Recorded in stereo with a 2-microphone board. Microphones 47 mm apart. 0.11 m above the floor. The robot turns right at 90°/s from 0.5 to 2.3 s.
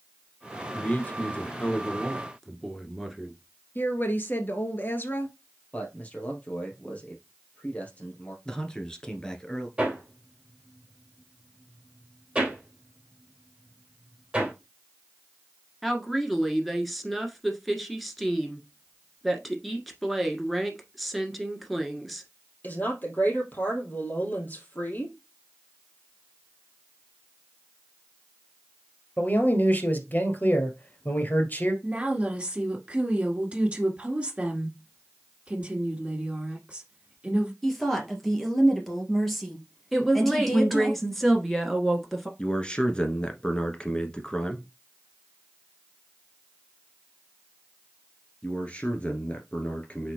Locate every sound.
0.7 s a man speaking: 40° left, 1.5 m; by 3.4 s straight behind, 1.5 m
3.8 s a woman speaking: 45° left (ahead or behind), 1.4 m
5.7 s a man speaking: 30° left (ahead or behind), 2.5 m
8.4 s a man speaking: 15° left (ahead or behind), 1.4 m
9.8 s hammering: 20° right (ahead or behind), 3 m
15.8 s a woman speaking: centre (ahead or behind), 1.4 m
22.6 s a woman speaking: 40° left (ahead or behind), 3 m
29.2 s a man speaking: 40° left (ahead or behind), 1.9 m
31.8 s a woman speaking: 25° right (ahead or behind), 1.8 m
37.6 s a woman speaking: centre (ahead or behind), 2.5 m
39.9 s a woman speaking: 5° left (ahead or behind), 1.4 m
42.4 s a man speaking: 20° left (ahead or behind), 1.2 m
48.4 s a man speaking: 25° left (ahead or behind), 1.5 m